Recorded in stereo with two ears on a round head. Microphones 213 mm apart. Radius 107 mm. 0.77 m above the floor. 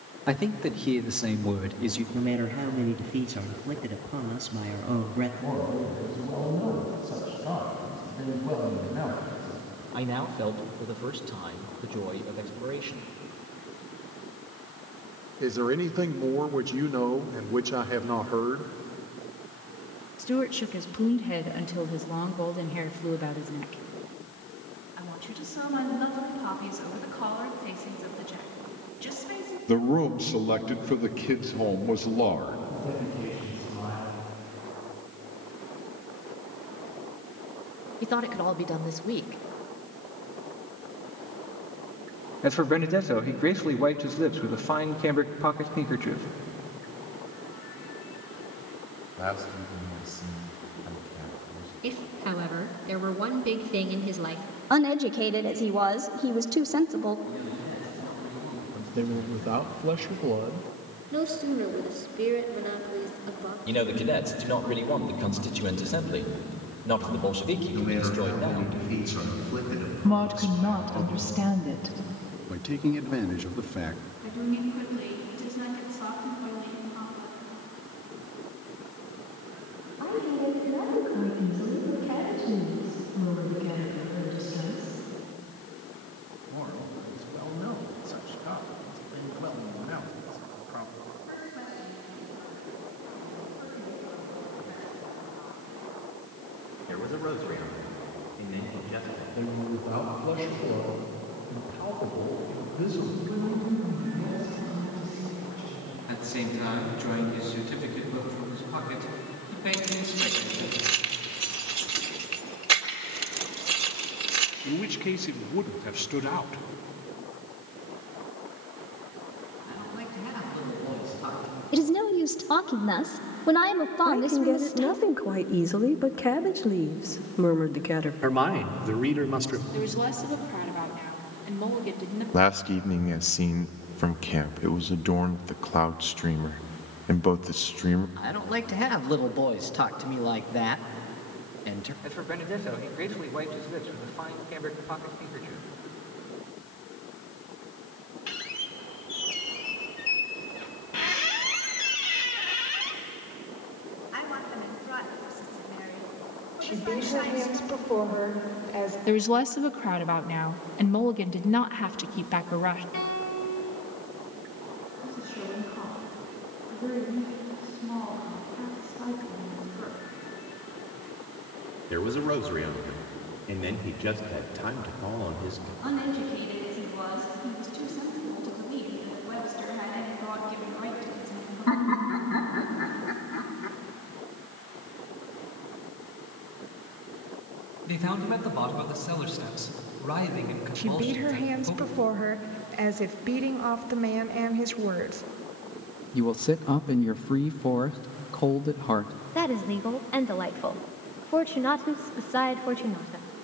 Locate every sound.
0.3 s a man speaking: 5° right (ahead or behind), 0.8 m
2.1 s a man speaking: 30° right (ahead or behind), 1.0 m
5.4 s a man speaking: 20° left (ahead or behind), 5.5 m
9.9 s a man speaking: 20° right (ahead or behind), 1.2 m
15.4 s a man speaking: 15° right (ahead or behind), 0.8 m
20.2 s a woman speaking: 30° left (ahead or behind), 0.8 m
25.0 s a woman speaking: 65° left (ahead or behind), 4.5 m
29.7 s a man speaking: 35° left (ahead or behind), 1.2 m
32.7 s a man speaking: 10° left (ahead or behind), 9.5 m
38.0 s a woman speaking: 40° left (ahead or behind), 0.8 m
42.4 s a man speaking: 15° left (ahead or behind), 1.2 m
49.2 s a man speaking: 20° left (ahead or behind), 4 m
51.8 s a woman speaking: 40° right (ahead or behind), 1.5 m
54.7 s a woman speaking: 15° right (ahead or behind), 0.9 m
57.3 s a man speaking: 60° left (ahead or behind), 4 m
59.0 s a man speaking: 30° right (ahead or behind), 0.8 m
61.1 s a woman speaking: 35° right (ahead or behind), 1.8 m
63.7 s a man speaking: 30° left (ahead or behind), 2.5 m
67.7 s a man speaking: 65° left (ahead or behind), 7 m
70.0 s a woman speaking: 10° left (ahead or behind), 1.1 m
72.5 s a man speaking: 5° left (ahead or behind), 0.7 m
74.2 s a woman speaking: 55° left (ahead or behind), 8 m
80.0 s a woman speaking: 80° left, 6 m
86.5 s a man speaking: 70° left (ahead or behind), 3.5 m
91.2 s a woman speaking: 75° left (ahead or behind), 6.5 m
96.9 s a man speaking: 60° left (ahead or behind), 2.5 m
99.3 s a man speaking: 45° left (ahead or behind), 3 m
103.2 s a woman speaking: 35° left (ahead or behind), 8.5 m
106.1 s a man speaking: 70° left (ahead or behind), 6.5 m
109.7 s keys jangling: 25° right (ahead or behind), 1.5 m
114.6 s a man speaking: 40° left (ahead or behind), 1.2 m
119.6 s a man speaking: 75° left (ahead or behind), 6.5 m
121.7 s a woman speaking: 15° left (ahead or behind), 0.9 m
124.0 s a woman speaking: 10° left (ahead or behind), 0.8 m
128.2 s a man speaking: centre (ahead or behind), 1.7 m
129.7 s a woman speaking: 35° left (ahead or behind), 2.5 m
132.3 s a man speaking: 25° left (ahead or behind), 0.5 m
138.2 s a man speaking: 45° left (ahead or behind), 1.2 m
142.0 s a man speaking: 5° left (ahead or behind), 2 m
148.3 s a squeak: 75° left (ahead or behind), 1.7 m
154.1 s a woman speaking: 60° left (ahead or behind), 4 m
156.6 s a woman speaking: 25° left (ahead or behind), 3 m
159.1 s a woman speaking: 30° left (ahead or behind), 0.6 m
162.9 s a piano: 75° left (ahead or behind), 4.5 m
165.0 s a woman speaking: 10° left (ahead or behind), 9.5 m
171.9 s a man speaking: 25° left (ahead or behind), 1.6 m
175.8 s a woman speaking: 75° left (ahead or behind), 6 m
181.7 s laughter: 65° left (ahead or behind), 2 m
187.9 s a man speaking: 70° left (ahead or behind), 3 m
190.8 s a woman speaking: 40° right (ahead or behind), 0.8 m
196.1 s a man speaking: 20° left (ahead or behind), 0.5 m
199.3 s a woman speaking: 10° left (ahead or behind), 0.9 m